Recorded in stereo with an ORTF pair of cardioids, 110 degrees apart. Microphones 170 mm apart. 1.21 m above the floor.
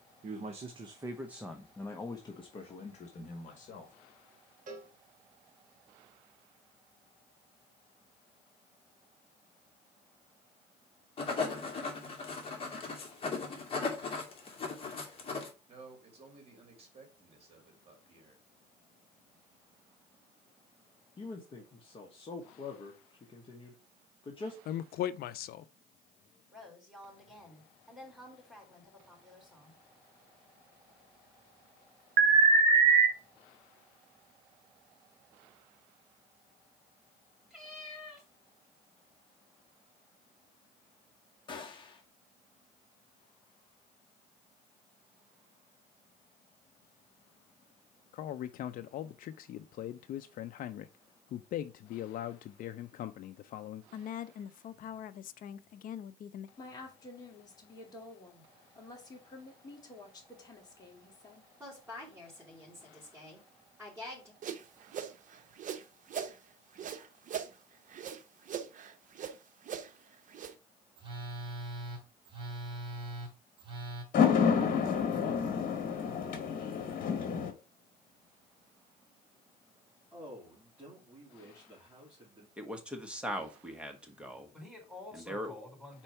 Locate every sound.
0.2 s a man speaking: 45° right, 1.1 m; by 3.9 s 55° left, 1.9 m
4.7 s a cowbell: 50° right, 2.5 m
11.2 s writing: 35° left, 2 m
15.7 s a man speaking: 35° right, 3 m
21.2 s a man speaking: 30° left, 1.4 m
24.6 s a man speaking: 65° left, 0.6 m
26.5 s a woman speaking: 5° right, 4.5 m
32.2 s an alarm: 70° right, 1.0 m
37.5 s a cat meowing: straight ahead, 4 m
41.5 s a gunshot: 30° left, 1.6 m
48.1 s a man speaking: 55° left, 0.5 m
53.9 s a woman speaking: 55° left, 0.7 m
56.6 s a woman speaking: 25° left, 2.5 m
61.6 s a woman speaking: 5° right, 3.5 m
64.4 s a whoosh: 50° right, 0.9 m
71.0 s a phone buzzing: 30° right, 2.5 m
74.1 s a door slam: 55° left, 1.7 m
80.1 s a man speaking: 10° right, 3 m
82.6 s a man speaking: 5° right, 1.5 m
84.5 s a man speaking: straight ahead, 4.5 m